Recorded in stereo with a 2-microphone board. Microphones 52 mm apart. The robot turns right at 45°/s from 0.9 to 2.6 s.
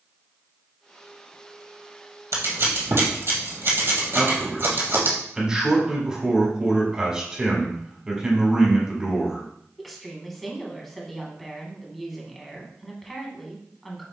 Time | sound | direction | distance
2.3 | scissors | 70° right (ahead or behind) | 1.3 m
4.1 | a man speaking | 15° right (ahead or behind) | 1.3 m
9.8 | a woman speaking | centre (ahead or behind) | 1.0 m